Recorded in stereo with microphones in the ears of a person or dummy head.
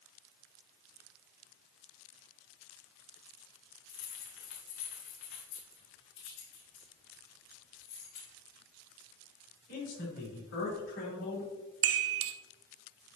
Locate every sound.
3.9 s keys jangling: 55° left (ahead or behind), 1.8 m; by 8.3 s 75° left (ahead or behind), 4.5 m
9.7 s a man speaking: 55° left (ahead or behind), 3.5 m
11.8 s a chime: 90° right, 0.6 m